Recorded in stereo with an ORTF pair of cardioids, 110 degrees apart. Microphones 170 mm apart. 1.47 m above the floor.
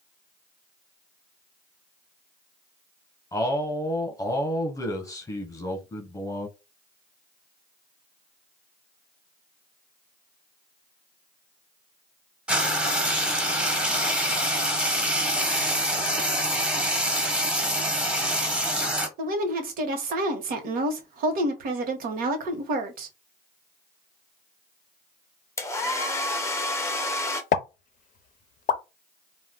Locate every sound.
3.3 s a man speaking: 20° left, 1.0 m
12.5 s frying: 5° right, 0.9 m
19.2 s a woman speaking: 65° right, 1.0 m
25.6 s a hair dryer: 15° left, 0.6 m
27.5 s a pop: 50° left, 0.5 m